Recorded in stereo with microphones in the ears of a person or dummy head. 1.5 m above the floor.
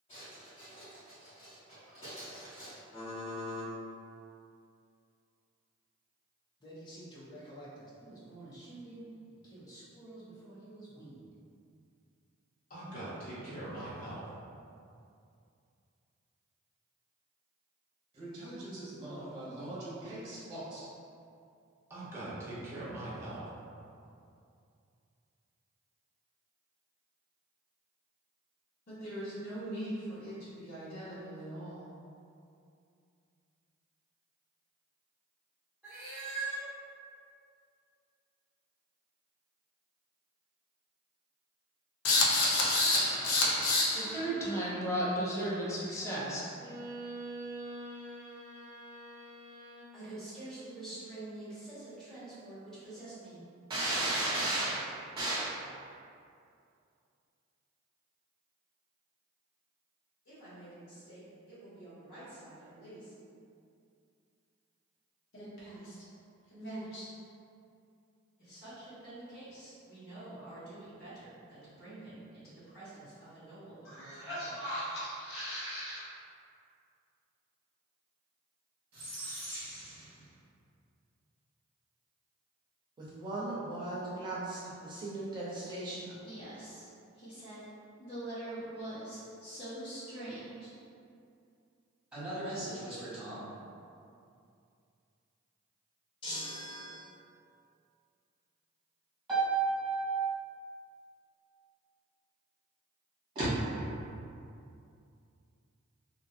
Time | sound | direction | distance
0.1 | a drawer | 35° left (ahead or behind) | 1.5 m
2.9 | typing on a keyboard | 40° left (ahead or behind) | 1.2 m
6.6 | a man speaking | 25° left (ahead or behind) | 0.7 m
8.0 | a man speaking | 20° left (ahead or behind) | 1.0 m
12.7 | a man speaking | 50° left (ahead or behind) | 1.4 m
18.1 | a man speaking | 30° right (ahead or behind) | 1.1 m
21.9 | a man speaking | 15° right (ahead or behind) | 1.0 m
28.9 | a woman speaking | 85° left | 1.4 m
35.8 | a cat meowing | 5° left (ahead or behind) | 1.1 m
42.0 | a drill | 85° left | 0.6 m
43.9 | a woman speaking | 15° left (ahead or behind) | 0.8 m
46.5 | a violin | 20° left (ahead or behind) | 0.5 m
49.9 | a woman speaking | centre (ahead or behind) | 1.5 m
53.7 | a gunshot | 25° right (ahead or behind) | 0.5 m
60.2 | a woman speaking | 60° left (ahead or behind) | 1.2 m
65.3 | a woman speaking | 70° left (ahead or behind) | 1.2 m
68.4 | a woman speaking | 55° left (ahead or behind) | 1.8 m
73.8 | a cough | 65° left (ahead or behind) | 1.1 m
78.9 | a squeak | 35° right (ahead or behind) | 1.2 m
83.0 | a woman speaking | 30° right (ahead or behind) | 0.6 m
86.2 | a woman speaking | 35° left (ahead or behind) | 0.6 m
92.1 | a man speaking | 5° right (ahead or behind) | 1.6 m
96.2 | a chime | 30° left (ahead or behind) | 1.4 m
99.3 | a piano | 5° right (ahead or behind) | 2.0 m
103.3 | a door slam | 30° right (ahead or behind) | 1.2 m